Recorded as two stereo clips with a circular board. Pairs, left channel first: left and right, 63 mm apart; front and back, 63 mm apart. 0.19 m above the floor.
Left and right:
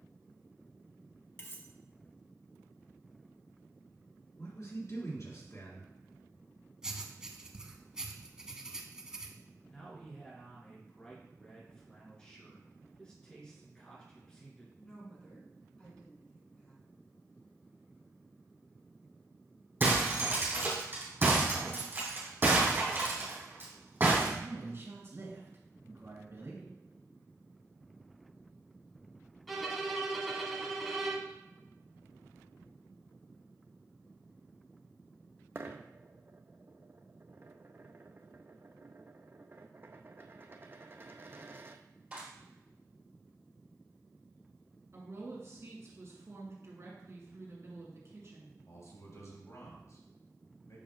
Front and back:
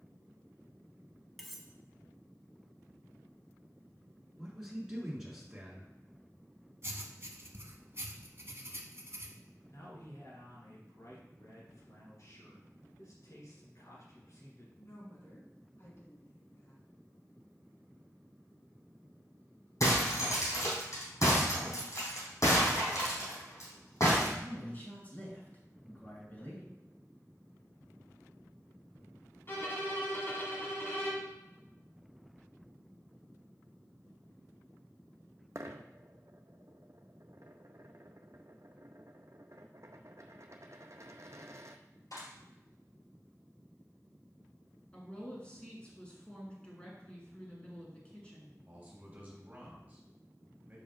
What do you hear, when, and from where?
1.4 s cutlery clinking: 90° left, 0.9 m
4.4 s a man speaking: 95° left, 3 m
6.8 s writing: 165° right, 1.0 m
9.7 s a man speaking: 15° left, 2.5 m
14.8 s a woman speaking: 20° left, 2.0 m
19.8 s breaking glass: 30° right, 3 m
24.4 s a man speaking: 55° right, 2.5 m
29.5 s a violin: 5° left, 1.5 m
35.5 s a dropped coin: 145° right, 0.7 m
42.1 s a clap: 20° right, 3.5 m
44.9 s a woman speaking: 70° right, 2.5 m
48.7 s a man speaking: 115° left, 3.5 m